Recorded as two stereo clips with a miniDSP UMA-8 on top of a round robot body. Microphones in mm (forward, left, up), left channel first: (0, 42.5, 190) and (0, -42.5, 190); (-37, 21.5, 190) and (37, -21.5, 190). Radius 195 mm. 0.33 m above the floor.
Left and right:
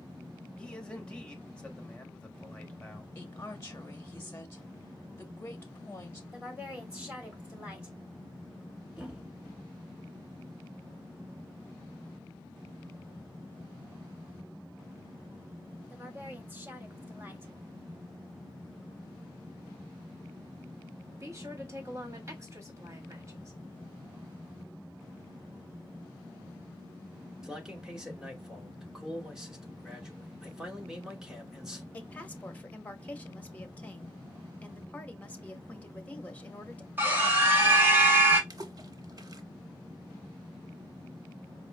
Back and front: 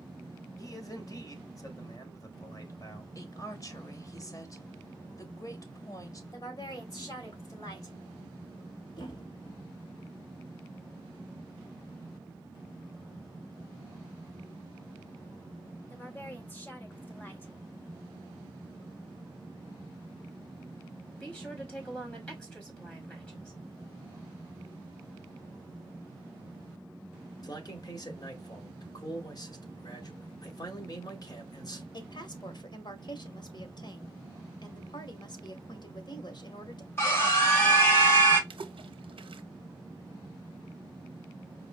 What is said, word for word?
He is indeed, said the man with a polite bow. The archery, he said. The great point. The barbarians shouted with delight. The barbarians shouted with delight. Be sure to take along an extra supply of matches. Slacking pace at nightfall to cool my system gradually. I finally made my camp and... A passport for embarkation must be obtained, and the party must be acquainted with English in order to...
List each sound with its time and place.
0.6 s a man speaking: 160° left, 1.6 m
3.1 s a woman speaking: 140° left, 1.1 m
6.3 s a woman speaking: 165° right, 3.5 m
8.9 s a thud: 170° right, 1.6 m
15.9 s a woman speaking: 145° right, 1.8 m
21.2 s a woman speaking: 145° right, 2 m
27.4 s a man speaking: 170° right, 1.9 m
31.9 s a woman speaking: 160° left, 1.3 m
37.0 s a scream: 155° right, 2.5 m
38.5 s a splash: 50° right, 0.6 m